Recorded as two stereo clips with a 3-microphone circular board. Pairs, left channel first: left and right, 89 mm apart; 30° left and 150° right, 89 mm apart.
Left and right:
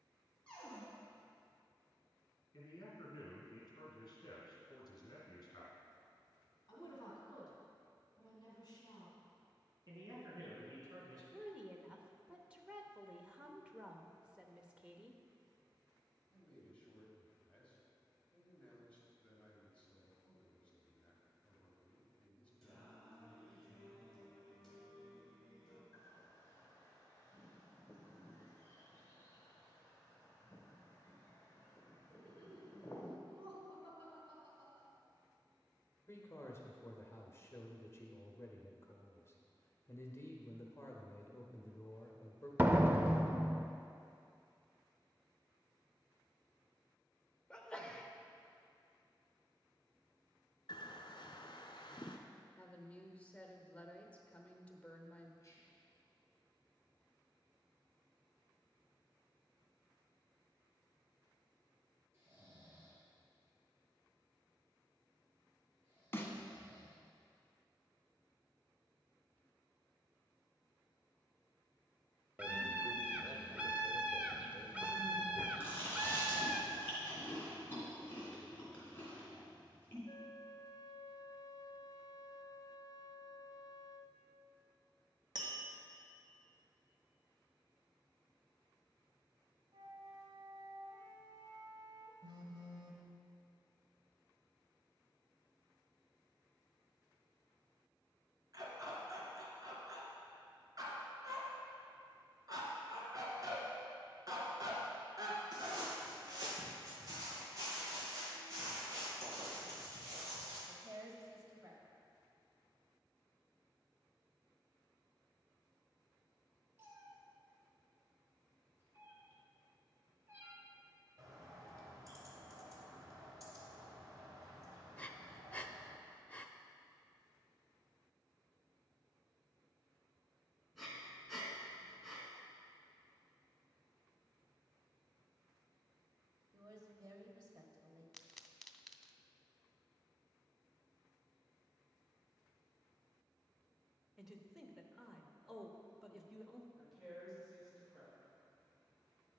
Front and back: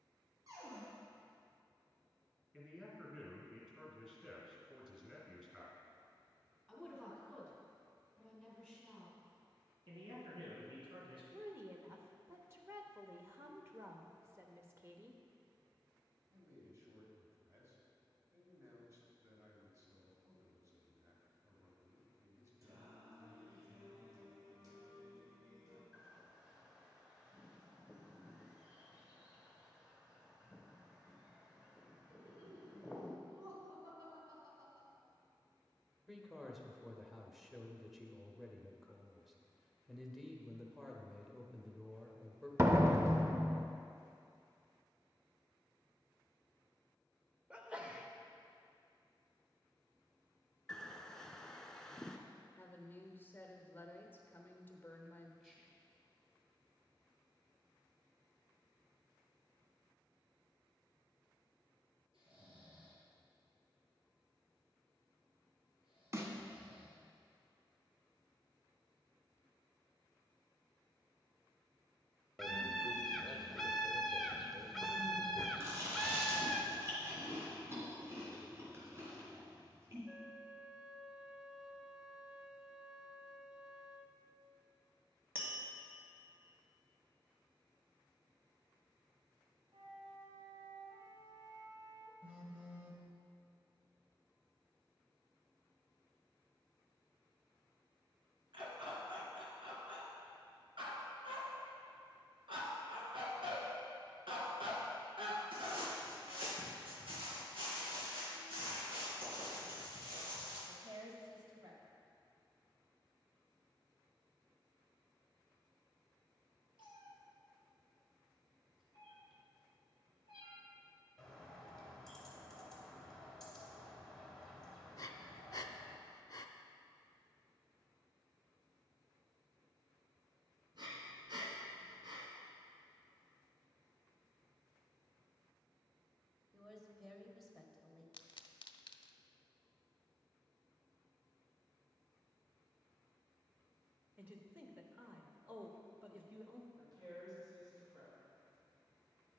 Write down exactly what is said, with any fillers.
In the afternoon, he turned his steps towards his nephew's house. I would if I could, but I never shall. In the afternoon, he turned his... Pretty enough, but dreadfully humdrum, said Miss Katy. I made it short and fast, and announced that I would sell photos of the wreck of Uncle and his family. Three cars before the house showed that she already had callers, and indeed when the parlour-maid opened the door a burp... Have a new set of Luddites coming to burn my... Repairs assist direct. Yours very respectfully. And to think that I, oh, but if you... Repairs assist direct.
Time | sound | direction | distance
0.5 | a cupboard door | 165° left | 3 m
2.5 | a man speaking | 125° left | 3 m
6.7 | a woman speaking | 125° left | 2.5 m
9.9 | a man speaking | 135° right | 3.5 m
11.3 | a woman speaking | 155° right | 0.8 m
16.3 | a man speaking | 160° left | 2.5 m
22.6 | singing | 170° left | 2.5 m
25.9 | a bird | 130° left | 1.6 m
32.1 | laughter | 105° right | 3 m
36.1 | a man speaking | 120° left | 1.1 m
42.6 | a door slam | 135° right | 0.5 m
47.5 | a sneeze | 150° left | 0.8 m
50.7 | a bird | 110° left | 0.7 m
52.6 | a woman speaking | 45° left | 0.9 m
55.4 | whispering | 120° left | 2.0 m
62.1 | snoring | 150° right | 3 m
66.1 | a snare drum | 150° left | 1.0 m
72.4 | a scream | 50° right | 0.8 m
75.6 | chewing | 155° left | 3 m
80.1 | a flute | 125° left | 0.5 m
85.3 | tapping | 95° right | 1.9 m
89.7 | a flute | 120° right | 2.5 m
92.2 | a phone buzzing | 80° right | 1.3 m
98.5 | a dog barking | 135° right | 2 m
105.5 | footsteps | 135° right | 3.5 m
110.7 | a woman speaking | 135° right | 1.7 m
116.8 | a cat meowing | 155° right | 1.7 m
121.2 | a bird | 55° right | 2 m
125.0 | breathing | 25° left | 0.5 m
130.8 | breathing | straight behind | 1.8 m
136.5 | a woman speaking | 60° right | 1.3 m
138.1 | a pop | straight ahead | 0.5 m
144.2 | a man speaking | 170° right | 0.9 m
146.8 | a woman speaking | straight behind | 3 m